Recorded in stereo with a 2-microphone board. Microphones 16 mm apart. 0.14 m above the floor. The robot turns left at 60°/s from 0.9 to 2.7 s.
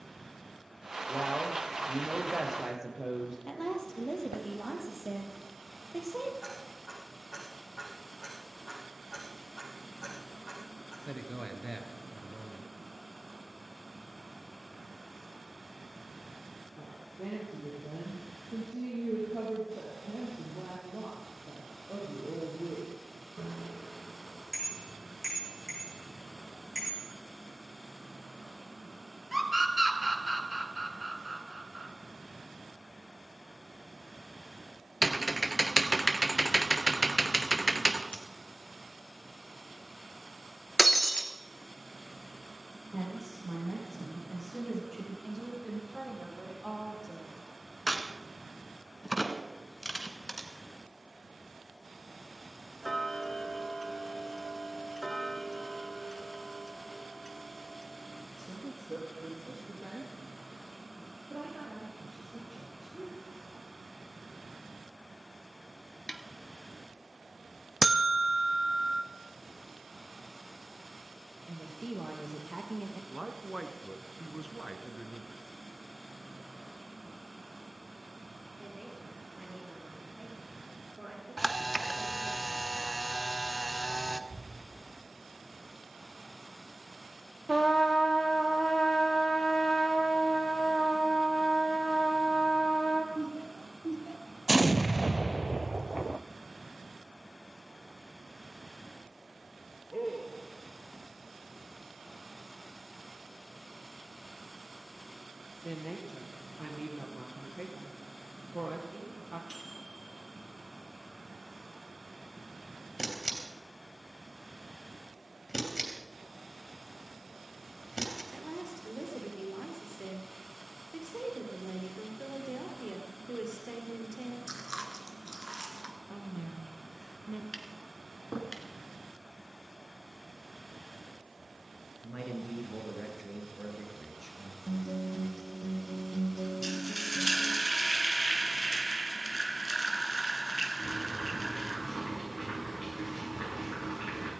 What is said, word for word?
Well, you know best, I suppose. At last Elizabeth Eliza said, "They say..." Let it go at that for the moment. Fancy it then, to see you recovered such handsome black locks, that ugly old wig. Hence my medicine, as soon as it should begin. You've been fretting over it all day. So what's the Princess today? But I got out because she's so sweet. And the feline is attacking it. Like Whitefoot, he was white underneath. In nature, I need not undertake it, for I think... In nature, I need not much on paper, for I think I... At last, Elizabeth Eliza said, "They say that the lady from Philadelphia, who is staying in town..." Oh, Mary. Mary. Might indeed hold a rectory or a vicarage.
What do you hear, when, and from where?
1.1 s a woman speaking: 55° right, 3.5 m; by 3.4 s 150° right, 3.5 m
3.5 s a woman speaking: 30° left (ahead or behind), 3.5 m
6.4 s ticking: 45° right (ahead or behind), 7 m
11.1 s a man speaking: 30° left (ahead or behind), 1.8 m
16.8 s a woman speaking: 20° left (ahead or behind), 4 m
23.4 s a bicycle bell: 20° right (ahead or behind), 6 m
29.3 s a scream: 20° right (ahead or behind), 2 m
35.0 s typing on a keyboard: 10° right (ahead or behind), 1.0 m
38.1 s a dropped coin: 65° left (ahead or behind), 1.7 m
40.8 s breaking glass: 50° left (ahead or behind), 1.3 m
42.9 s a woman speaking: 5° left (ahead or behind), 7 m
45.2 s a woman speaking: 40° right (ahead or behind), 4.5 m
47.9 s a crack: 25° left (ahead or behind), 1.6 m
52.8 s ticking: 40° left (ahead or behind), 0.6 m
58.4 s a man speaking: 5° left (ahead or behind), 3 m
61.3 s a woman speaking: 65° right (ahead or behind), 4 m
66.1 s a snare drum: 40° left (ahead or behind), 1.1 m
67.8 s a buzzer: 45° right (ahead or behind), 1.2 m
71.5 s a woman speaking: 55° left (ahead or behind), 3 m
73.1 s a man speaking: 5° left (ahead or behind), 1.3 m
78.6 s a woman speaking: 5° right (ahead or behind), 3.5 m
81.4 s a camera shutter: centre (ahead or behind), 0.7 m
84.3 s a thud: 80° right, 8.5 m
87.5 s a trumpet: 55° left (ahead or behind), 1.3 m
93.2 s laughter: 25° right (ahead or behind), 1.4 m
94.5 s an explosion: 50° right (ahead or behind), 0.5 m
99.9 s a man speaking: 60° left (ahead or behind), 2.5 m
105.6 s a woman speaking: 55° left (ahead or behind), 2.5 m
109.5 s a microwave: 60° left (ahead or behind), 3 m
113.0 s a camera shutter: 40° left (ahead or behind), 3 m
118.3 s a woman speaking: 40° left (ahead or behind), 2.5 m
124.5 s chewing: 40° right (ahead or behind), 1.6 m
126.1 s a woman speaking: 20° right (ahead or behind), 1.5 m
127.5 s tapping: 40° left (ahead or behind), 1.6 m
132.0 s a man speaking: 25° right (ahead or behind), 2.5 m
134.7 s a guitar: 15° right (ahead or behind), 1.5 m
136.6 s frying: 10° right (ahead or behind), 1.7 m
140.8 s boiling: 75° right (ahead or behind), 9.5 m